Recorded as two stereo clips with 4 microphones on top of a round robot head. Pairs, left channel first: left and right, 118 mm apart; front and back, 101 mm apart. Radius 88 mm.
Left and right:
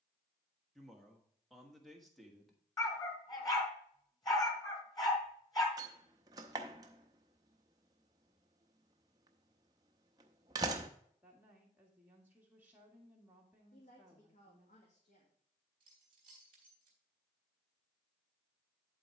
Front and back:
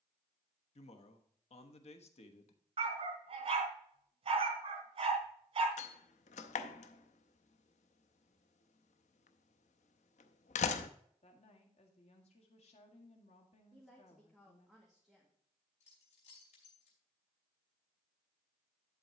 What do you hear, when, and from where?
0.8 s a man speaking: straight ahead, 1.2 m
2.8 s a dog barking: 145° left, 2.5 m
5.8 s a door slam: 25° right, 0.5 m
11.2 s a woman speaking: 10° right, 1.8 m
13.7 s a woman speaking: 90° left, 1.8 m
15.8 s keys jangling: 35° right, 2.5 m